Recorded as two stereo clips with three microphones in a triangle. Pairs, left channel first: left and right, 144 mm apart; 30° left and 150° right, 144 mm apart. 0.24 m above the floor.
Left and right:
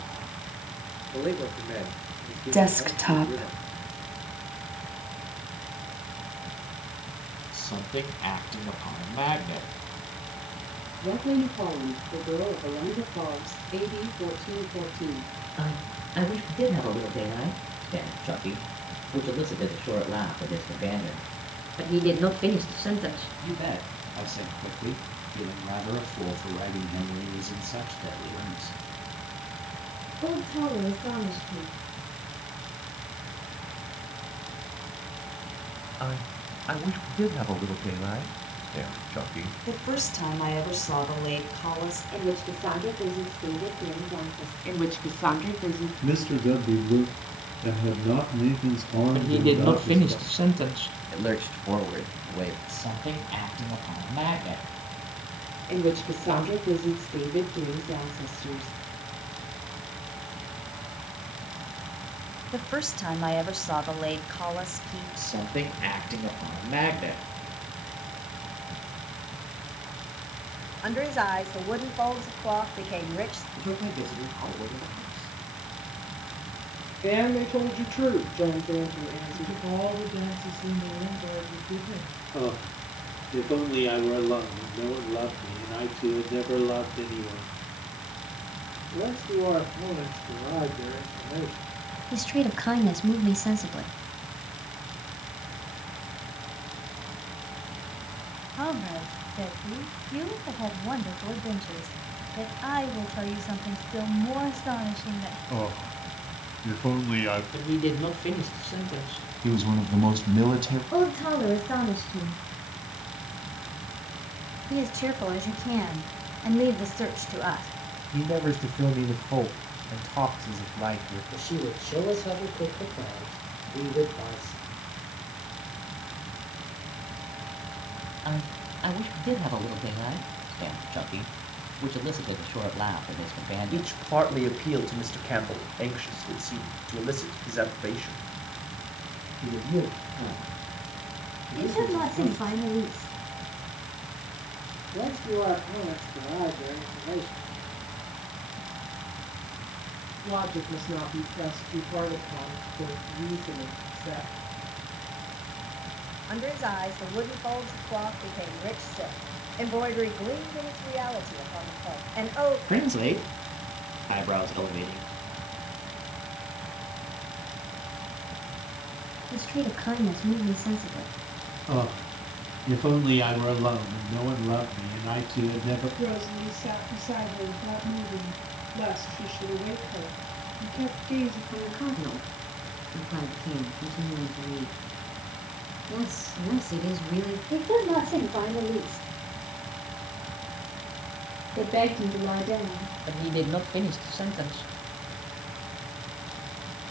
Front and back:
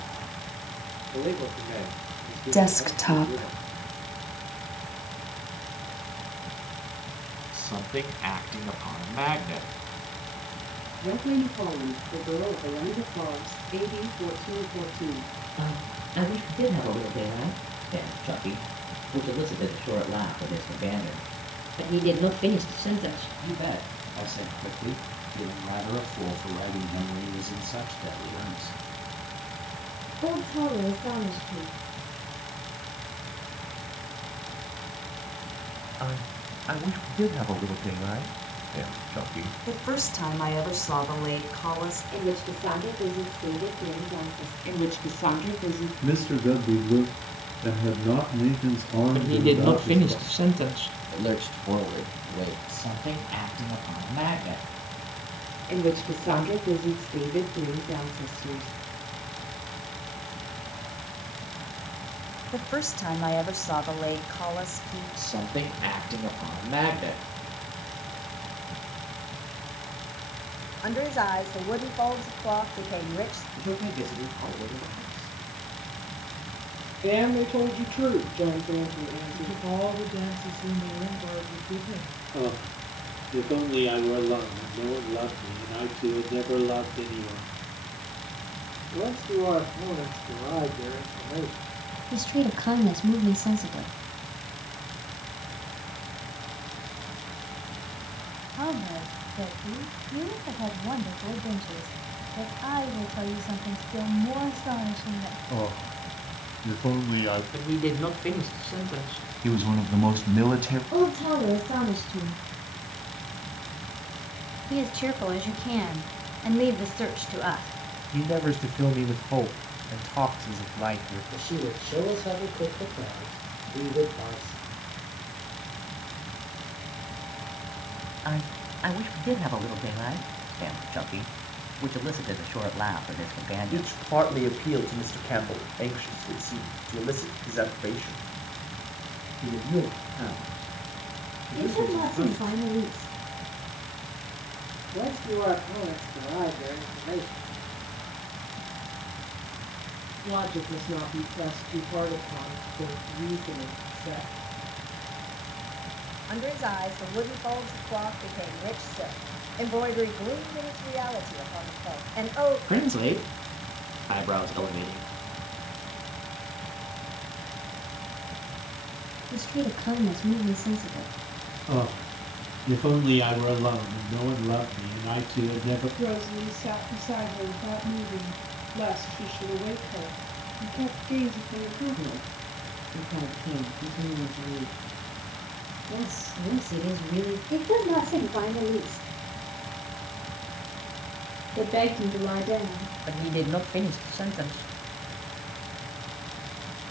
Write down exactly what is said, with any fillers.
Desktop. Something acting upon a magnet. Kathleen Collins, the girl of Eliza Forbes, A D fourteen fourteen. Um, I wish we did have a little daylight. Yeah, Chucky, which elicited a short laugh against the banner. But he did not finish the sentence. You bet, I said quickly, feeling rather a fool for writing memories in such deadly earnest. Old Toller astonished me. I, I wish we did have a little daylight. Yeah, Chucky. The first time I ever saw the late Collis, in which Cassandra visits David Gray's ancestors. In which Cassandra visits. Mister Dudley looked and had not Nathan's arm. But he did not finish the sentence. It lurched forward, with something acting upon a magnet. In which Cassandra visits David Gray's ancestors. The first time I ever saw the late Collis P. Something acting upon a magnet. Under his eyes, the wooden folds of cloth became rich. It took my visitor all over the house. And they told you true, James Anthony answered. It took all the dances in the room for it to give me. Oh, if only I were alone and no one loved me, and I too had never loved anyone. Let's do our opponents deride their information. His trait of kindness moved me sensibly. Comrade, said he, you have had wonderful adventures, but I will tell you something still more astonishing that... Oh, if only I... But he did not finish the sentence. He was one of the most military... Old Toller astonished me. Be as cheerful as you can, and leave the search to us. He endeavors to fill me with hope, and talks as if life were... If she would show us how to cook the crabs, we would buy some. I, I wish we did have a little daylight, stammered Chucky, which elicited a short laugh from his companion. Each partly appealed to Mister Campbell, anxious, it seemed, to elicit his approbation. He did not count. It does not signify in the least. Let's do our opponents deride their information. Logic must not be pressed too hard upon, but reasoning set. Under his eyes, the wooden folds of cloth became rich silk. Embroidery gleamed in its reality upon the plate. And oh... Translate? Eyebrows elevating. His trait of kindness moved me sensibly. Oh, if only I were alone and no one loved me, and I too had never... Rosalie sat beside her without moving, lest she should awake her, and kept gazing from the Cardinal, replied the king, continuing to read. Yes, yes, it is really... It does not signify in the least. They begged him to lie down. But he did not finish the sentence.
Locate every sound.
1.1 s a man speaking: 170° right, 5 m
2.5 s a woman speaking: 25° right, 1.4 m
7.5 s a man speaking: 130° left, 1.9 m
11.0 s a woman speaking: 135° right, 6 m
15.6 s a man speaking: 175° right, 4.5 m
21.8 s a woman speaking: 170° right, 2.5 m
23.4 s a man speaking: 115° right, 2.5 m
30.2 s a woman speaking: 150° right, 4.5 m
36.0 s a man speaking: 155° left, 1.1 m
39.7 s a woman speaking: 95° left, 2 m
42.1 s a woman speaking: 165° right, 5 m
44.6 s a woman speaking: 10° left, 1.7 m
46.0 s a man speaking: 75° right, 4.5 m
49.1 s a woman speaking: 125° right, 1.5 m
51.1 s a man speaking: 160° right, 1.3 m
52.7 s a man speaking: 130° right, 6.5 m
55.7 s a woman speaking: 130° right, 5 m
62.5 s a woman speaking: 10° right, 1.0 m
65.2 s a man speaking: 90° right, 3.5 m
70.8 s a woman speaking: 5° right, 1.2 m
73.6 s a man speaking: 135° right, 3 m
77.0 s a woman speaking: 160° left, 4.5 m
79.3 s a woman speaking: 100° right, 3.5 m
82.3 s a man speaking: 165° left, 5 m
88.9 s a man speaking: 95° right, 5.5 m
92.1 s a woman speaking: straight behind, 1.2 m
98.6 s a woman speaking: 175° left, 1.3 m
105.5 s a man speaking: 20° left, 1.0 m
107.5 s a woman speaking: 110° left, 2.5 m
109.4 s a man speaking: 80° right, 1.2 m
110.9 s a woman speaking: 165° left, 3.5 m
114.7 s a woman speaking: 80° right, 1.5 m
118.1 s a man speaking: 65° right, 1.2 m
121.3 s a man speaking: 155° left, 4.5 m
128.2 s a man speaking: 85° right, 1.3 m
133.7 s a man speaking: 10° right, 1.5 m
139.4 s a man speaking: 75° right, 4 m
141.6 s a woman speaking: straight behind, 2 m
144.9 s a man speaking: 140° right, 7 m
150.2 s a woman speaking: 110° right, 4 m
156.3 s a woman speaking: 125° right, 1.4 m
162.7 s a man speaking: 110° right, 1.8 m
169.3 s a woman speaking: 165° right, 1.5 m
171.7 s a man speaking: 130° right, 2 m
176.0 s a woman speaking: 110° right, 5.5 m
181.5 s a woman speaking: straight behind, 3.5 m
187.5 s a woman speaking: 150° right, 6.5 m
191.6 s a woman speaking: 115° right, 3.5 m
193.1 s a woman speaking: 90° right, 1.5 m